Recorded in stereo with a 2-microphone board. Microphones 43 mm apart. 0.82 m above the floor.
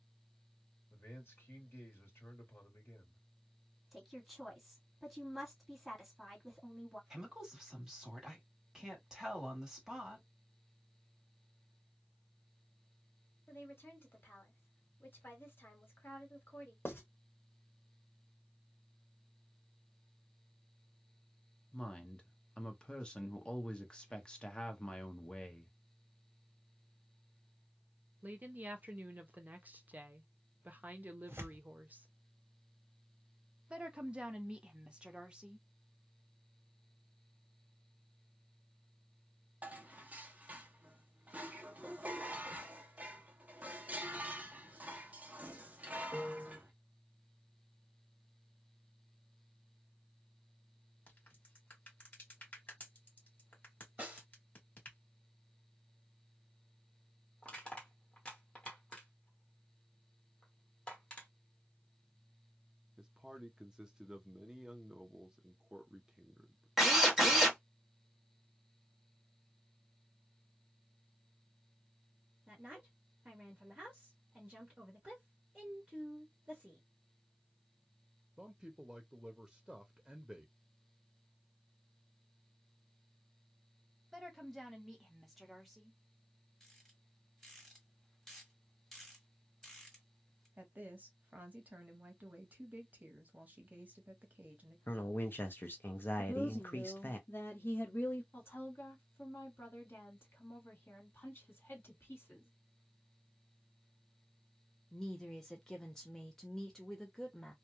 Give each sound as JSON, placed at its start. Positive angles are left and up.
{"t": 0.9, "sound": "a man speaking", "side_deg": 60, "distance_m": 1.6}
{"t": 3.9, "sound": "a woman speaking", "side_deg": -5, "distance_m": 1.8}
{"t": 7.1, "sound": "a woman speaking", "side_deg": -15, "distance_m": 1.5}
{"t": 13.5, "sound": "a woman speaking", "side_deg": 55, "distance_m": 1.6}
{"t": 16.9, "sound": "writing", "side_deg": 70, "distance_m": 1.2}
{"t": 21.7, "sound": "a woman speaking", "side_deg": 20, "distance_m": 0.7}
{"t": 28.2, "sound": "a woman speaking", "side_deg": -40, "distance_m": 0.6}
{"t": 31.3, "sound": "tearing paper", "side_deg": -60, "distance_m": 0.6}
{"t": 33.7, "sound": "a woman speaking", "side_deg": -25, "distance_m": 0.6}
{"t": 39.6, "sound": "dishes clattering", "side_deg": -35, "distance_m": 0.6}
{"t": 46.1, "sound": "a piano", "side_deg": -30, "distance_m": 0.6}
{"t": 51.1, "sound": "a crack", "side_deg": 40, "distance_m": 1.5}
{"t": 54.0, "sound": "a snare drum", "side_deg": -30, "distance_m": 1.3}
{"t": 57.4, "sound": "crushing", "side_deg": 25, "distance_m": 1.2}
{"t": 63.0, "sound": "a man speaking", "side_deg": -15, "distance_m": 0.6}
{"t": 66.8, "sound": "a drill", "side_deg": -10, "distance_m": 1.0}
{"t": 72.5, "sound": "a woman speaking", "side_deg": -25, "distance_m": 1.2}
{"t": 78.4, "sound": "a man speaking", "side_deg": -10, "distance_m": 0.6}
{"t": 84.1, "sound": "a woman speaking", "side_deg": 0, "distance_m": 1.0}
{"t": 86.6, "sound": "a rattle", "side_deg": 5, "distance_m": 1.4}
{"t": 90.6, "sound": "a woman speaking", "side_deg": -40, "distance_m": 1.0}
{"t": 94.9, "sound": "a man speaking", "side_deg": 55, "distance_m": 0.6}
{"t": 96.2, "sound": "a woman speaking", "side_deg": 55, "distance_m": 1.2}
{"t": 98.3, "sound": "a woman speaking", "side_deg": 65, "distance_m": 1.8}
{"t": 104.9, "sound": "a woman speaking", "side_deg": 10, "distance_m": 0.6}